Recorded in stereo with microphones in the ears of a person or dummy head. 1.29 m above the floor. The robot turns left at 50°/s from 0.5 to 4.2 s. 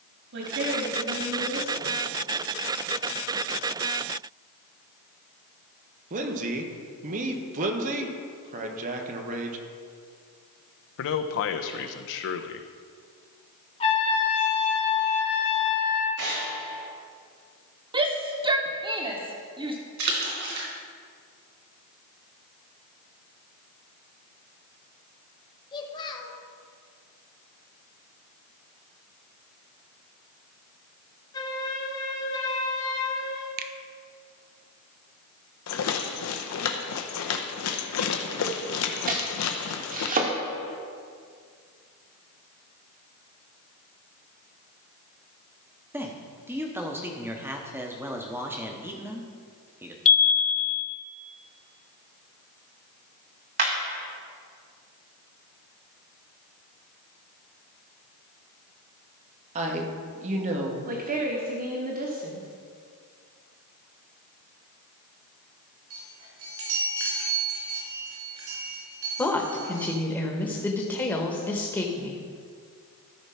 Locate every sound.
0.3 s a woman speaking: 70° right, 3 m; by 2.0 s 145° right, 3 m
6.1 s a man speaking: 45° right (ahead or behind), 1.3 m
11.0 s a man speaking: 65° left (ahead or behind), 0.6 m
13.8 s a trumpet: 35° left (ahead or behind), 1.5 m
16.2 s tearing paper: 80° right, 3 m
17.9 s a shout: 25° right (ahead or behind), 1.0 m
20.0 s a splash: 55° right (ahead or behind), 2.5 m
25.7 s a child speaking: 30° left (ahead or behind), 1.2 m
31.3 s a flute: 25° left (ahead or behind), 1.5 m
33.6 s a finger snap: 50° right (ahead or behind), 0.8 m
35.7 s a rattle: 80° left, 0.8 m
39.1 s chopping: 45° right (ahead or behind), 1.2 m
45.9 s a man speaking: 15° right (ahead or behind), 0.9 m
50.0 s a chime: 40° left (ahead or behind), 4 m
53.6 s a clap: 50° right (ahead or behind), 1.7 m
59.5 s a woman speaking: 35° right (ahead or behind), 1.6 m
60.9 s a woman speaking: 45° right (ahead or behind), 1.1 m
65.9 s a chime: 75° right (ahead or behind), 2.5 m
69.2 s a woman speaking: 10° left (ahead or behind), 1.0 m